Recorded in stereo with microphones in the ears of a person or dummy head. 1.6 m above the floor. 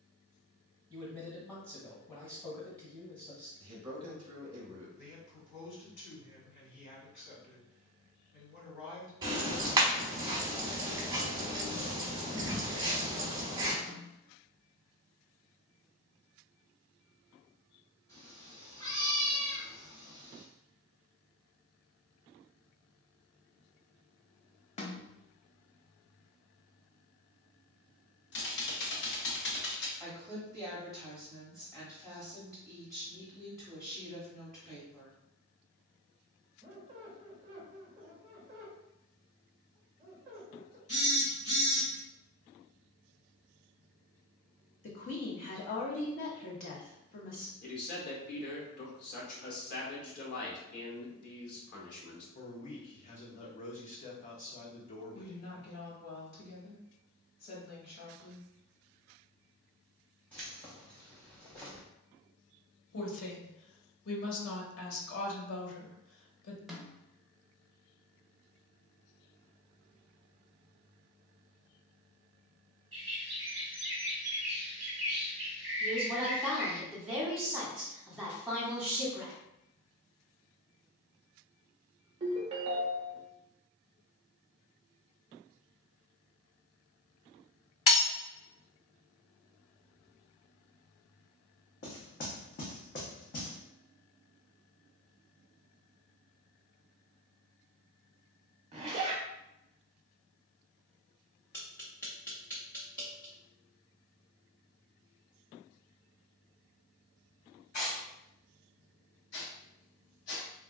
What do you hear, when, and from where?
0.9 s a man speaking: 10° left (ahead or behind), 1.3 m
3.6 s a man speaking: 25° right (ahead or behind), 0.8 m
5.0 s a man speaking: 65° left (ahead or behind), 1.8 m
9.2 s ticking: 20° right (ahead or behind), 0.9 m
13.9 s a snare drum: 25° left (ahead or behind), 1.0 m
18.1 s a cat meowing: 20° left (ahead or behind), 1.0 m
24.8 s a snare drum: 35° left (ahead or behind), 0.6 m
28.3 s typing on a keyboard: 60° left (ahead or behind), 0.6 m
30.0 s a woman speaking: 5° left (ahead or behind), 1.0 m
36.6 s a squeak: 10° right (ahead or behind), 0.8 m
40.9 s a phone buzzing: 35° left (ahead or behind), 0.8 m
44.8 s a woman speaking: 45° left (ahead or behind), 0.8 m
47.6 s a man speaking: 55° left (ahead or behind), 1.0 m
52.4 s a man speaking: 40° left (ahead or behind), 0.8 m
55.1 s a woman speaking: 65° left (ahead or behind), 1.5 m
60.3 s keys jangling: 10° left (ahead or behind), 0.5 m
62.9 s a woman speaking: 75° left (ahead or behind), 1.0 m
66.7 s a snare drum: centre (ahead or behind), 0.6 m
72.9 s a bird: 15° right (ahead or behind), 1.3 m
75.8 s a woman speaking: centre (ahead or behind), 1.2 m
82.2 s a ringtone: 30° right (ahead or behind), 0.6 m
87.9 s breaking glass: 35° left (ahead or behind), 1.2 m
91.8 s knocking: 45° left (ahead or behind), 0.8 m
98.7 s a zipper: 30° right (ahead or behind), 0.7 m
101.5 s tapping: 15° left (ahead or behind), 0.7 m
107.7 s tearing paper: 45° left (ahead or behind), 1.9 m
109.3 s a whoosh: 65° left (ahead or behind), 0.7 m